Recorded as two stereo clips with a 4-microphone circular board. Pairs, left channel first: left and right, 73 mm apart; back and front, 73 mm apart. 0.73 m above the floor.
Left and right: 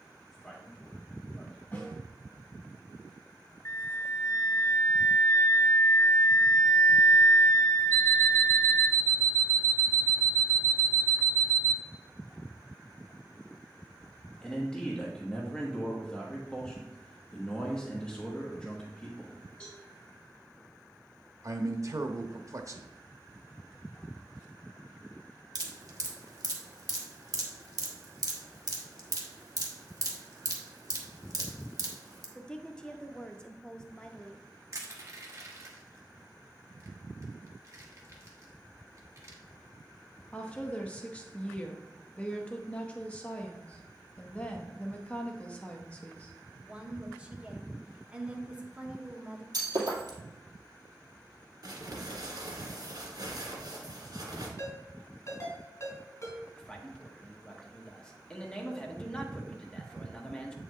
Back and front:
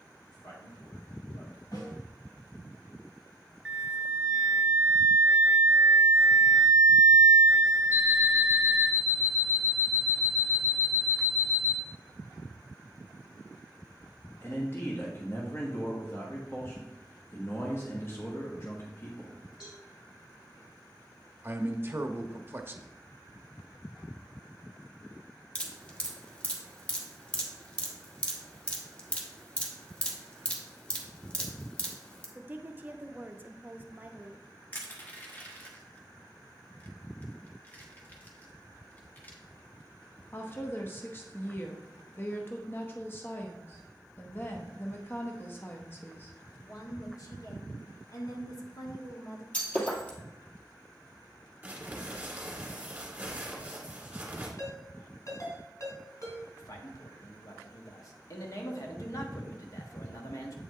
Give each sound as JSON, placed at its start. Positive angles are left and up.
{"t": 0.3, "sound": "a man speaking", "azimuth_deg": 175, "distance_m": 2.0}
{"t": 1.7, "sound": "a snare drum", "azimuth_deg": 155, "distance_m": 4.0}
{"t": 3.6, "sound": "a flute", "azimuth_deg": 70, "distance_m": 0.8}
{"t": 7.9, "sound": "an alarm clock", "azimuth_deg": -65, "distance_m": 1.0}
{"t": 14.4, "sound": "a man speaking", "azimuth_deg": 160, "distance_m": 1.3}
{"t": 19.6, "sound": "a cowbell", "azimuth_deg": 160, "distance_m": 3.0}
{"t": 21.4, "sound": "a man speaking", "azimuth_deg": -55, "distance_m": 0.8}
{"t": 25.6, "sound": "dripping", "azimuth_deg": -110, "distance_m": 1.2}
{"t": 32.4, "sound": "a woman speaking", "azimuth_deg": 25, "distance_m": 0.6}
{"t": 34.7, "sound": "crushing", "azimuth_deg": -120, "distance_m": 1.3}
{"t": 40.3, "sound": "a woman speaking", "azimuth_deg": 150, "distance_m": 0.8}
{"t": 46.6, "sound": "a woman speaking", "azimuth_deg": -160, "distance_m": 1.2}
{"t": 49.5, "sound": "breaking glass", "azimuth_deg": -115, "distance_m": 2.5}
{"t": 51.6, "sound": "crumpling", "azimuth_deg": -70, "distance_m": 2.0}
{"t": 54.6, "sound": "a ringtone", "azimuth_deg": 140, "distance_m": 2.5}
{"t": 56.6, "sound": "a man speaking", "azimuth_deg": 165, "distance_m": 1.2}